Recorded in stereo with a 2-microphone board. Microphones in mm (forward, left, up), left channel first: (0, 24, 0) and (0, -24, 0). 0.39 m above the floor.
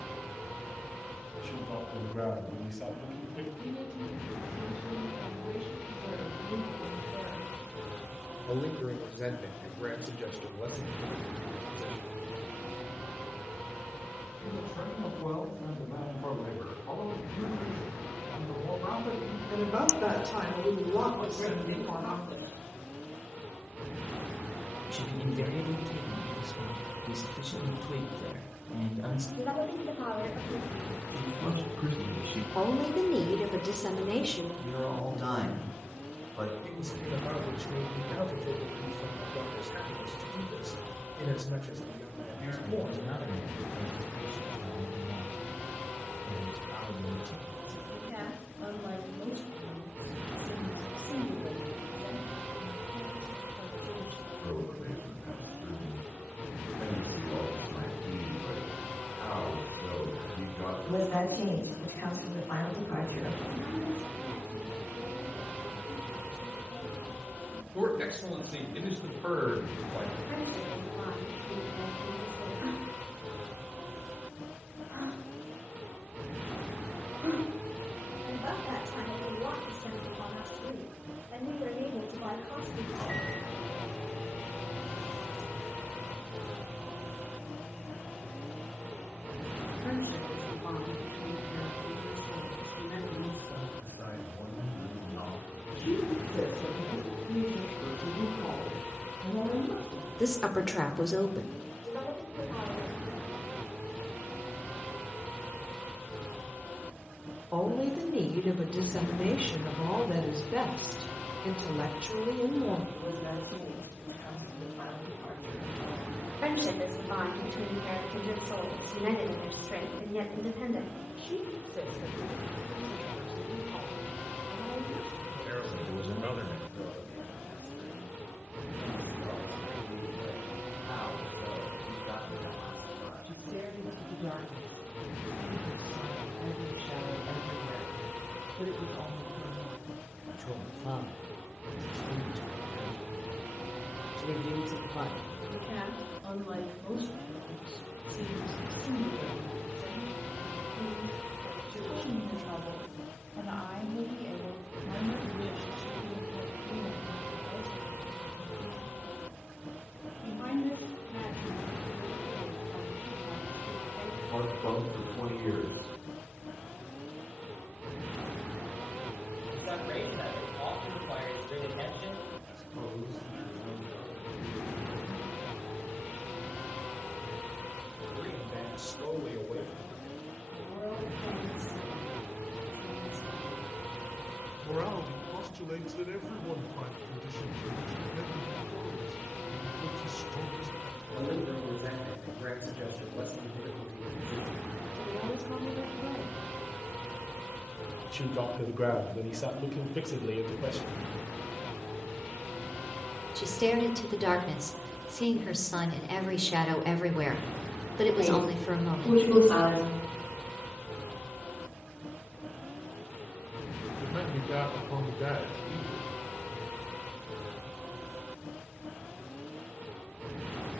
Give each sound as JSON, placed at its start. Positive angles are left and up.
{"t": 1.4, "sound": "a man speaking", "side_deg": 0, "distance_m": 2.5}
{"t": 3.6, "sound": "a woman speaking", "side_deg": -35, "distance_m": 3.0}
{"t": 8.5, "sound": "a man speaking", "side_deg": 25, "distance_m": 0.9}
{"t": 14.4, "sound": "a man speaking", "side_deg": 65, "distance_m": 3.0}
{"t": 19.5, "sound": "a woman speaking", "side_deg": -25, "distance_m": 1.5}
{"t": 21.1, "sound": "a woman speaking", "side_deg": 70, "distance_m": 3.5}
{"t": 24.9, "sound": "a man speaking", "side_deg": -15, "distance_m": 1.0}
{"t": 29.4, "sound": "a woman speaking", "side_deg": 30, "distance_m": 1.7}
{"t": 31.1, "sound": "a man speaking", "side_deg": -50, "distance_m": 3.0}
{"t": 32.5, "sound": "a woman speaking", "side_deg": 20, "distance_m": 0.8}
{"t": 34.6, "sound": "a man speaking", "side_deg": 0, "distance_m": 4.0}
{"t": 36.6, "sound": "a man speaking", "side_deg": 5, "distance_m": 1.1}
{"t": 42.3, "sound": "a man speaking", "side_deg": 40, "distance_m": 2.0}
{"t": 47.9, "sound": "a woman speaking", "side_deg": -50, "distance_m": 2.0}
{"t": 54.4, "sound": "a man speaking", "side_deg": 40, "distance_m": 5.0}
{"t": 60.8, "sound": "a woman speaking", "side_deg": 70, "distance_m": 4.5}
{"t": 63.5, "sound": "a woman speaking", "side_deg": 35, "distance_m": 5.0}
{"t": 67.7, "sound": "a man speaking", "side_deg": -35, "distance_m": 2.5}
{"t": 70.3, "sound": "a woman speaking", "side_deg": 45, "distance_m": 5.0}
{"t": 72.6, "sound": "a gasp", "side_deg": -60, "distance_m": 2.5}
{"t": 78.2, "sound": "a woman speaking", "side_deg": -55, "distance_m": 1.5}
{"t": 83.0, "sound": "a microwave", "side_deg": 15, "distance_m": 4.0}
{"t": 89.8, "sound": "a woman speaking", "side_deg": 70, "distance_m": 3.0}
{"t": 93.1, "sound": "a man speaking", "side_deg": 60, "distance_m": 5.0}
{"t": 95.7, "sound": "a woman speaking", "side_deg": 70, "distance_m": 3.5}
{"t": 100.2, "sound": "a woman speaking", "side_deg": 15, "distance_m": 0.8}
{"t": 101.8, "sound": "a woman speaking", "side_deg": 20, "distance_m": 1.7}
{"t": 107.5, "sound": "a woman speaking", "side_deg": -25, "distance_m": 0.9}
{"t": 112.9, "sound": "a woman speaking", "side_deg": 60, "distance_m": 5.0}
{"t": 116.4, "sound": "a woman speaking", "side_deg": -40, "distance_m": 2.5}
{"t": 121.2, "sound": "a woman speaking", "side_deg": -25, "distance_m": 1.4}
{"t": 125.3, "sound": "a man speaking", "side_deg": -25, "distance_m": 1.0}
{"t": 126.7, "sound": "a man speaking", "side_deg": 55, "distance_m": 3.5}
{"t": 133.2, "sound": "a woman speaking", "side_deg": -60, "distance_m": 1.4}
{"t": 140.1, "sound": "a man speaking", "side_deg": 20, "distance_m": 0.9}
{"t": 145.5, "sound": "a woman speaking", "side_deg": -30, "distance_m": 2.0}
{"t": 151.8, "sound": "a woman speaking", "side_deg": 5, "distance_m": 1.6}
{"t": 154.8, "sound": "a woman speaking", "side_deg": -20, "distance_m": 3.5}
{"t": 160.2, "sound": "a woman speaking", "side_deg": 45, "distance_m": 4.5}
{"t": 164.3, "sound": "a man speaking", "side_deg": 60, "distance_m": 4.0}
{"t": 169.5, "sound": "a man speaking", "side_deg": 35, "distance_m": 2.5}
{"t": 172.4, "sound": "a man speaking", "side_deg": 0, "distance_m": 3.0}
{"t": 178.1, "sound": "a man speaking", "side_deg": -10, "distance_m": 1.5}
{"t": 180.5, "sound": "a woman speaking", "side_deg": 80, "distance_m": 4.0}
{"t": 184.6, "sound": "a man speaking", "side_deg": -10, "distance_m": 0.8}
{"t": 191.1, "sound": "a man speaking", "side_deg": -50, "distance_m": 3.0}
{"t": 194.9, "sound": "a woman speaking", "side_deg": -30, "distance_m": 0.8}
{"t": 198.1, "sound": "a man speaking", "side_deg": 5, "distance_m": 1.1}
{"t": 203.3, "sound": "a woman speaking", "side_deg": -15, "distance_m": 0.9}
{"t": 208.2, "sound": "a woman speaking", "side_deg": 30, "distance_m": 4.5}
{"t": 214.0, "sound": "a man speaking", "side_deg": 15, "distance_m": 0.9}